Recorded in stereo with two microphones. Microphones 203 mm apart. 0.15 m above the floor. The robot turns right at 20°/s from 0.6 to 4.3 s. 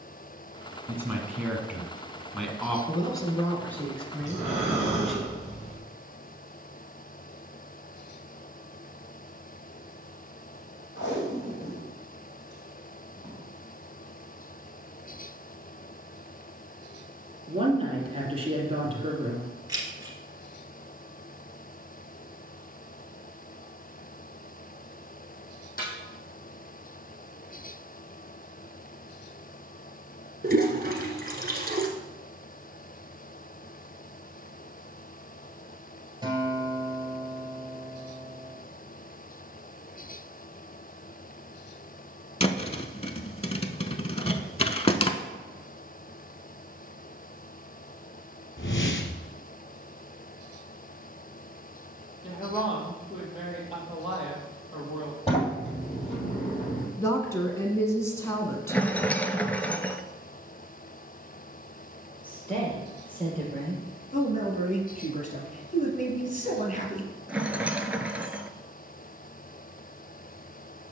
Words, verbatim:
It's my character. My op- What else is robbers? He explained. One night after she had gone to her room, Tehran, who had married Athaliah, her royal Doctor and Missus Talbot. Stay, said Debray. Oh, Melbury, she burst out. You have made me so unhappy.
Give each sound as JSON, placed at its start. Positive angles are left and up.
{"t": 0.9, "sound": "a man speaking", "side_deg": -10, "distance_m": 1.6}
{"t": 2.9, "sound": "a man speaking", "side_deg": 20, "distance_m": 1.8}
{"t": 4.2, "sound": "breathing", "side_deg": 40, "distance_m": 4.0}
{"t": 10.9, "sound": "tape being pulled", "side_deg": 60, "distance_m": 4.0}
{"t": 17.5, "sound": "a woman speaking", "side_deg": -30, "distance_m": 2.0}
{"t": 19.7, "sound": "keys jangling", "side_deg": -20, "distance_m": 1.8}
{"t": 25.8, "sound": "a snare drum", "side_deg": 45, "distance_m": 3.0}
{"t": 30.4, "sound": "a toilet flushing", "side_deg": -50, "distance_m": 1.2}
{"t": 36.2, "sound": "a guitar", "side_deg": -20, "distance_m": 2.0}
{"t": 42.4, "sound": "a thud", "side_deg": 30, "distance_m": 0.6}
{"t": 48.6, "sound": "a whoosh", "side_deg": 70, "distance_m": 0.7}
{"t": 52.2, "sound": "a woman speaking", "side_deg": 25, "distance_m": 3.5}
{"t": 55.3, "sound": "a sliding door", "side_deg": 25, "distance_m": 2.5}
{"t": 57.0, "sound": "a woman speaking", "side_deg": 15, "distance_m": 1.3}
{"t": 58.7, "sound": "a rattle", "side_deg": 10, "distance_m": 0.5}
{"t": 62.2, "sound": "a woman speaking", "side_deg": 10, "distance_m": 3.5}
{"t": 64.1, "sound": "a man speaking", "side_deg": 40, "distance_m": 1.4}
{"t": 67.3, "sound": "a rattle", "side_deg": -5, "distance_m": 0.6}